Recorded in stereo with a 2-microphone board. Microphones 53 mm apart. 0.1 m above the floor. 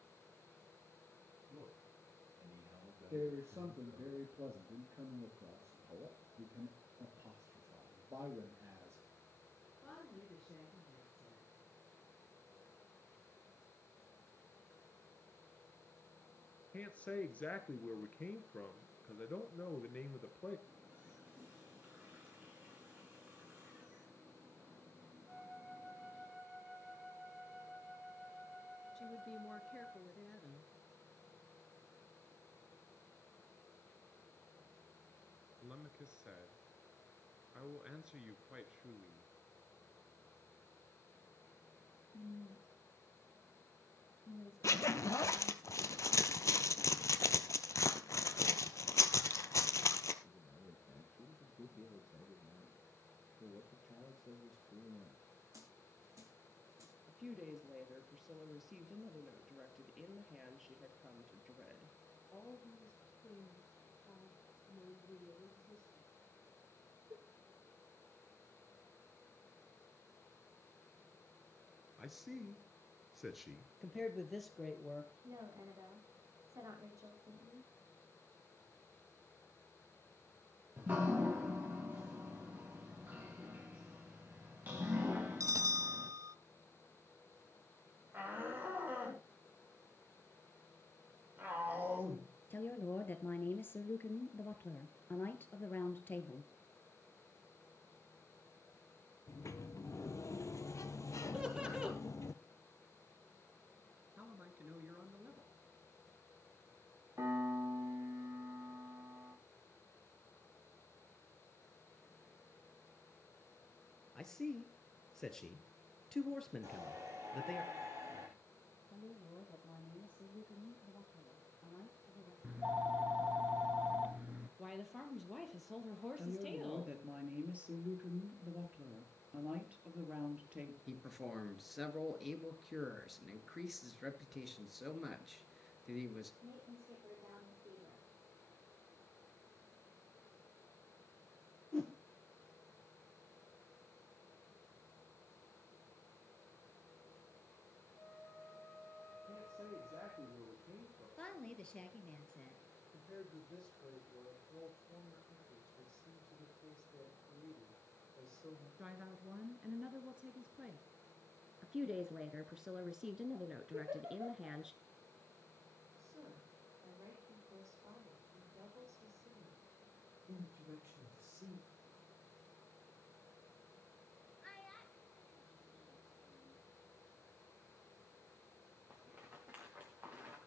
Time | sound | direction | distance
1.5 | a man speaking | 65° right (ahead or behind) | 7.5 m
3.1 | a man speaking | 55° right (ahead or behind) | 2.5 m
9.8 | a woman speaking | 20° left (ahead or behind) | 8 m
16.7 | a man speaking | 25° left (ahead or behind) | 1.6 m
20.7 | a running tap | 35° right (ahead or behind) | 5 m
25.3 | a flute | 25° right (ahead or behind) | 7.5 m
28.9 | a woman speaking | 10° left (ahead or behind) | 1.2 m
35.6 | a man speaking | 15° right (ahead or behind) | 1.3 m
42.1 | a woman speaking | 45° left (ahead or behind) | 2.5 m
44.6 | a zipper | 65° left (ahead or behind) | 1.0 m
50.2 | a man speaking | 5° left (ahead or behind) | 2.0 m
55.5 | a dropped coin | 70° right (ahead or behind) | 2.5 m
57.1 | a woman speaking | 5° right (ahead or behind) | 2.5 m
62.3 | a woman speaking | 15° left (ahead or behind) | 3.5 m
67.1 | a cowbell | 65° right (ahead or behind) | 5 m
72.0 | a man speaking | 5° right (ahead or behind) | 1.4 m
73.8 | a man speaking | centre (ahead or behind) | 2 m
75.2 | a woman speaking | 80° right | 5.5 m
80.8 | dripping | 35° right (ahead or behind) | 4 m
85.4 | a bell | 75° right (ahead or behind) | 0.5 m
88.1 | a shout | 35° right (ahead or behind) | 4.5 m
92.5 | a woman speaking | 40° left (ahead or behind) | 1.7 m
99.3 | a sliding door | 65° left (ahead or behind) | 0.8 m
101.3 | laughter | 15° right (ahead or behind) | 2.5 m
104.2 | a man speaking | 30° right (ahead or behind) | 1.9 m
107.2 | a piano | 55° right (ahead or behind) | 3.5 m
114.2 | a man speaking | 10° left (ahead or behind) | 1.6 m
116.6 | a shout | 75° right (ahead or behind) | 6.5 m
118.9 | a woman speaking | 35° left (ahead or behind) | 4 m
122.4 | a phone ringing | 25° right (ahead or behind) | 0.7 m
124.6 | a woman speaking | centre (ahead or behind) | 2.5 m
126.2 | a woman speaking | 25° right (ahead or behind) | 2.5 m
130.9 | a man speaking | 5° right (ahead or behind) | 1.9 m
136.4 | a woman speaking | 50° right (ahead or behind) | 6 m
141.7 | a whoosh | 15° left (ahead or behind) | 3 m
148.0 | a flute | 25° left (ahead or behind) | 6 m
149.3 | a man speaking | 55° right (ahead or behind) | 3.5 m
151.2 | a woman speaking | 20° left (ahead or behind) | 2.0 m
152.9 | a man speaking | 15° left (ahead or behind) | 5 m
158.8 | a woman speaking | 20° right (ahead or behind) | 1.2 m
161.6 | a woman speaking | 10° right (ahead or behind) | 1.1 m
163.7 | a giggle | 70° right (ahead or behind) | 5 m
166.0 | a woman speaking | 65° right (ahead or behind) | 5.5 m
170.3 | a man speaking | 50° right (ahead or behind) | 7.5 m
174.4 | a child speaking | 15° left (ahead or behind) | 1.1 m
178.9 | a rattle | 35° right (ahead or behind) | 4.5 m